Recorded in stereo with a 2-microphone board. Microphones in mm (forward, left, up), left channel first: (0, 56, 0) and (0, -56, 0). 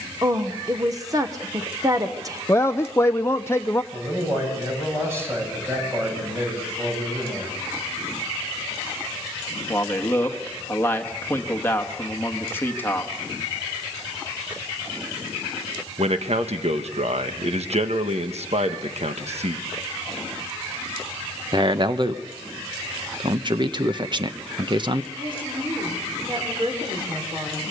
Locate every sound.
0.2 s a woman speaking: 30° right (ahead or behind), 1.4 m
2.5 s a man speaking: 25° left (ahead or behind), 0.6 m
3.9 s a man speaking: 25° right (ahead or behind), 8 m
9.7 s a man speaking: 20° left (ahead or behind), 1.8 m
16.0 s a man speaking: 70° right (ahead or behind), 1.5 m
21.5 s a man speaking: 40° right (ahead or behind), 1.0 m
25.2 s a woman speaking: 45° right (ahead or behind), 6 m